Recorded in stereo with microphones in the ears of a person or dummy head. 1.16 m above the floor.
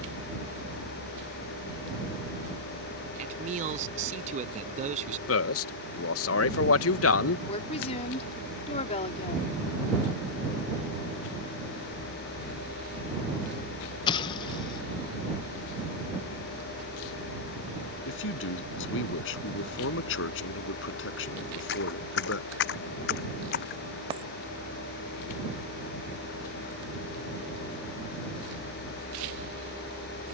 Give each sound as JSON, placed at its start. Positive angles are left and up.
{"t": 3.2, "sound": "a man speaking", "side_deg": -35}
{"t": 5.3, "sound": "a man speaking", "side_deg": 75}
{"t": 7.5, "sound": "a woman speaking", "side_deg": 40}
{"t": 14.1, "sound": "an explosion", "side_deg": 30}
{"t": 18.1, "sound": "a man speaking", "side_deg": 80}
{"t": 21.7, "sound": "footsteps", "side_deg": 70}
{"t": 24.1, "sound": "a dropped coin", "side_deg": -25}